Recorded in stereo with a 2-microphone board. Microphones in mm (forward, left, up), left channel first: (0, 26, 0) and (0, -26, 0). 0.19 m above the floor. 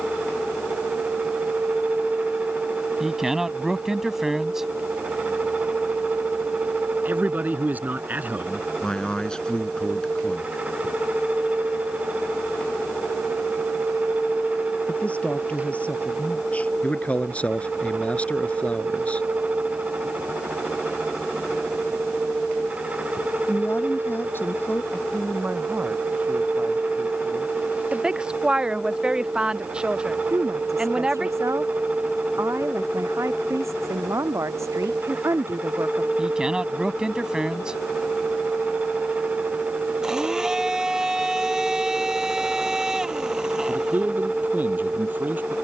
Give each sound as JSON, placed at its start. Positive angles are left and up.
{"t": 3.0, "sound": "a man speaking", "side_deg": -10}
{"t": 7.0, "sound": "a man speaking", "side_deg": -35}
{"t": 8.8, "sound": "a man speaking", "side_deg": 15}
{"t": 14.9, "sound": "a woman speaking", "side_deg": 25}
{"t": 16.8, "sound": "a man speaking", "side_deg": 25}
{"t": 23.5, "sound": "a woman speaking", "side_deg": 45}
{"t": 24.9, "sound": "a man speaking", "side_deg": -30}
{"t": 27.9, "sound": "a woman speaking", "side_deg": -15}
{"t": 30.3, "sound": "a woman speaking", "side_deg": -70}
{"t": 36.2, "sound": "a man speaking", "side_deg": -15}
{"t": 40.0, "sound": "a blender", "side_deg": -10}
{"t": 43.7, "sound": "a man speaking", "side_deg": -35}